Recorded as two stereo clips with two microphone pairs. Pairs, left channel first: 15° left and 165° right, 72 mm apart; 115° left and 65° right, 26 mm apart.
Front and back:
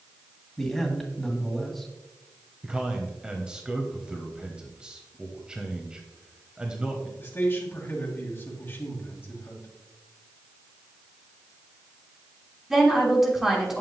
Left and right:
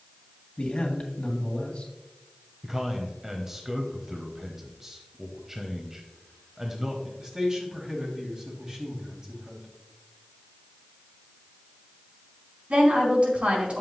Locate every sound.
0.6 s a man speaking: 95° left, 1.8 m
2.6 s a man speaking: 110° right, 0.9 m
7.2 s a man speaking: 15° right, 1.7 m
12.7 s a woman speaking: 85° right, 2.5 m